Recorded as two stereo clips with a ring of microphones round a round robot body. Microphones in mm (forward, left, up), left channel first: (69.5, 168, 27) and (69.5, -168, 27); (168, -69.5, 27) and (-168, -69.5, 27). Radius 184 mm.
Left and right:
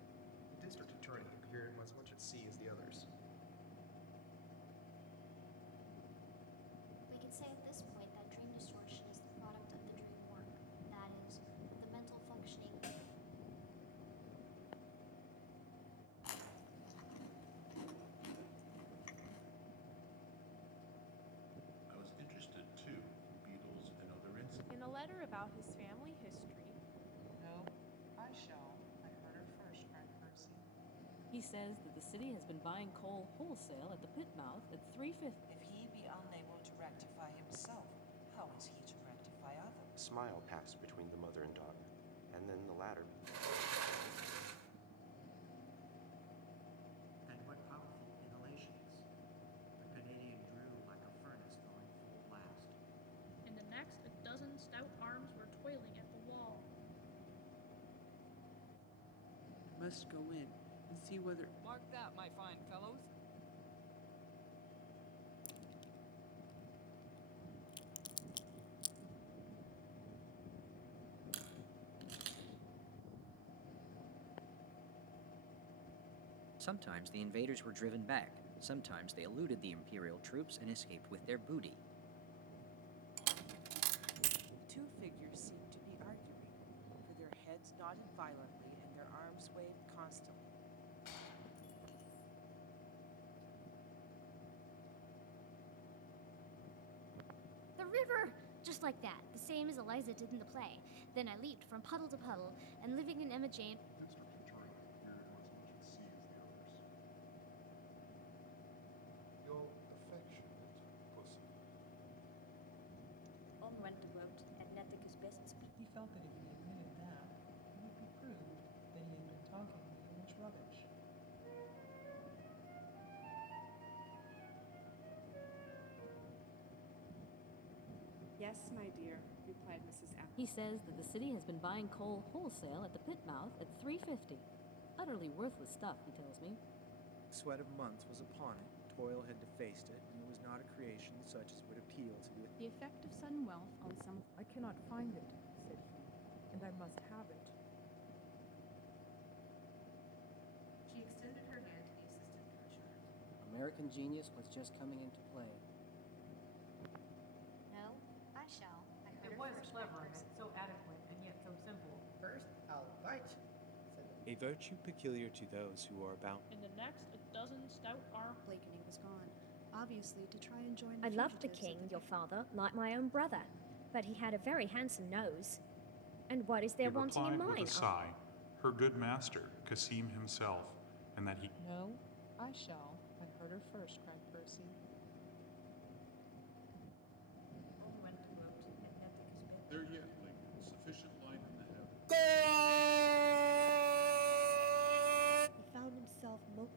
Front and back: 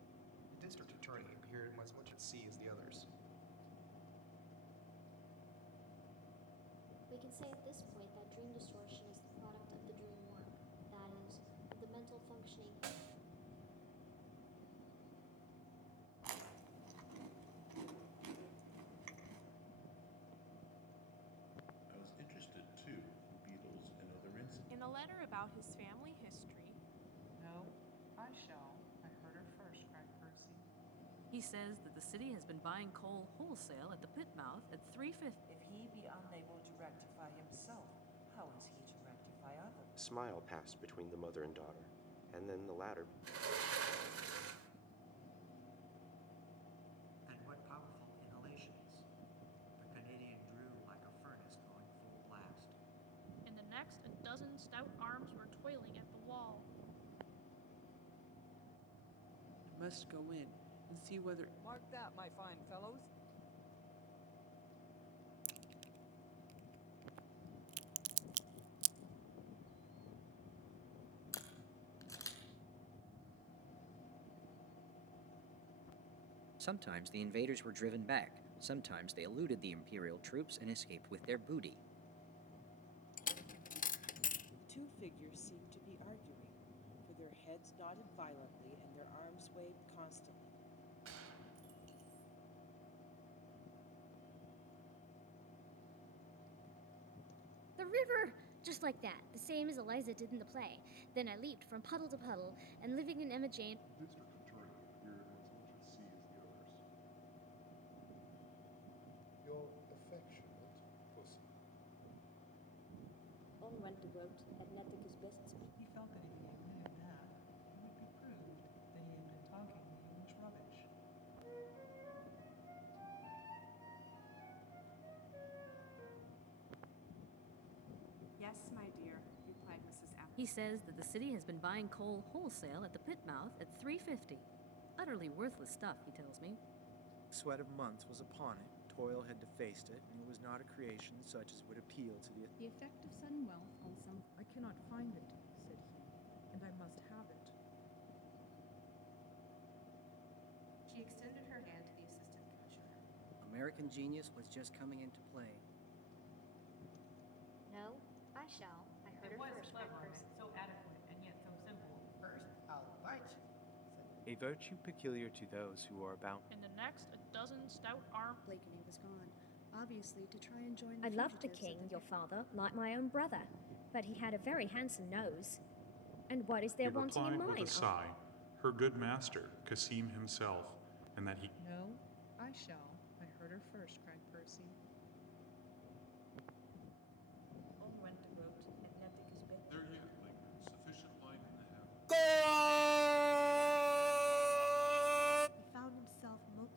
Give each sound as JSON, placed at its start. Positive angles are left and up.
{"t": 0.5, "sound": "a man speaking", "azimuth_deg": 145, "distance_m": 5.0}
{"t": 7.1, "sound": "a woman speaking", "azimuth_deg": 105, "distance_m": 2.5}
{"t": 12.8, "sound": "a snare drum", "azimuth_deg": 155, "distance_m": 1.5}
{"t": 16.2, "sound": "chewing", "azimuth_deg": 140, "distance_m": 6.0}
{"t": 21.9, "sound": "a man speaking", "azimuth_deg": -65, "distance_m": 9.5}
{"t": 24.7, "sound": "a woman speaking", "azimuth_deg": 180, "distance_m": 1.0}
{"t": 27.3, "sound": "a woman speaking", "azimuth_deg": -95, "distance_m": 6.0}
{"t": 31.3, "sound": "a woman speaking", "azimuth_deg": 155, "distance_m": 1.0}
{"t": 35.5, "sound": "a woman speaking", "azimuth_deg": 95, "distance_m": 4.0}
{"t": 40.0, "sound": "a man speaking", "azimuth_deg": -90, "distance_m": 2.0}
{"t": 43.2, "sound": "a sliding door", "azimuth_deg": -135, "distance_m": 3.0}
{"t": 47.3, "sound": "a man speaking", "azimuth_deg": -145, "distance_m": 7.5}
{"t": 53.5, "sound": "a woman speaking", "azimuth_deg": 145, "distance_m": 1.5}
{"t": 59.7, "sound": "a woman speaking", "azimuth_deg": 135, "distance_m": 1.3}
{"t": 61.6, "sound": "a man speaking", "azimuth_deg": -80, "distance_m": 1.0}
{"t": 65.5, "sound": "a crack", "azimuth_deg": 160, "distance_m": 0.5}
{"t": 71.3, "sound": "a camera shutter", "azimuth_deg": -80, "distance_m": 7.0}
{"t": 76.6, "sound": "a man speaking", "azimuth_deg": -130, "distance_m": 0.7}
{"t": 83.2, "sound": "a dropped coin", "azimuth_deg": -65, "distance_m": 0.7}
{"t": 84.6, "sound": "a woman speaking", "azimuth_deg": -70, "distance_m": 1.2}
{"t": 91.0, "sound": "a gunshot", "azimuth_deg": 125, "distance_m": 3.5}
{"t": 97.8, "sound": "a woman speaking", "azimuth_deg": -125, "distance_m": 0.9}
{"t": 103.9, "sound": "a man speaking", "azimuth_deg": 110, "distance_m": 7.0}
{"t": 109.4, "sound": "a man speaking", "azimuth_deg": -60, "distance_m": 4.0}
{"t": 113.6, "sound": "a woman speaking", "azimuth_deg": 75, "distance_m": 2.5}
{"t": 115.8, "sound": "a woman speaking", "azimuth_deg": -15, "distance_m": 6.0}
{"t": 121.4, "sound": "a flute", "azimuth_deg": -100, "distance_m": 8.5}
{"t": 128.4, "sound": "a woman speaking", "azimuth_deg": -25, "distance_m": 1.9}
{"t": 130.4, "sound": "a woman speaking", "azimuth_deg": 155, "distance_m": 0.6}
{"t": 137.3, "sound": "a man speaking", "azimuth_deg": -140, "distance_m": 0.6}
{"t": 142.6, "sound": "a woman speaking", "azimuth_deg": 5, "distance_m": 1.1}
{"t": 144.4, "sound": "a woman speaking", "azimuth_deg": 10, "distance_m": 0.9}
{"t": 150.9, "sound": "a woman speaking", "azimuth_deg": 145, "distance_m": 5.5}
{"t": 153.4, "sound": "a man speaking", "azimuth_deg": 155, "distance_m": 1.2}
{"t": 157.7, "sound": "a woman speaking", "azimuth_deg": -95, "distance_m": 3.5}
{"t": 159.2, "sound": "a woman speaking", "azimuth_deg": -10, "distance_m": 5.0}
{"t": 162.2, "sound": "a man speaking", "azimuth_deg": -30, "distance_m": 4.5}
{"t": 164.3, "sound": "a man speaking", "azimuth_deg": -80, "distance_m": 0.7}
{"t": 166.5, "sound": "a woman speaking", "azimuth_deg": 160, "distance_m": 1.3}
{"t": 168.5, "sound": "a woman speaking", "azimuth_deg": -55, "distance_m": 1.2}
{"t": 171.0, "sound": "a man speaking", "azimuth_deg": -45, "distance_m": 0.7}
{"t": 176.8, "sound": "a man speaking", "azimuth_deg": 130, "distance_m": 2.0}
{"t": 181.6, "sound": "a woman speaking", "azimuth_deg": 30, "distance_m": 0.9}
{"t": 187.8, "sound": "a woman speaking", "azimuth_deg": 135, "distance_m": 4.0}
{"t": 189.7, "sound": "a man speaking", "azimuth_deg": -30, "distance_m": 8.5}
{"t": 192.1, "sound": "a shout", "azimuth_deg": -90, "distance_m": 0.6}
{"t": 195.6, "sound": "a woman speaking", "azimuth_deg": -25, "distance_m": 1.5}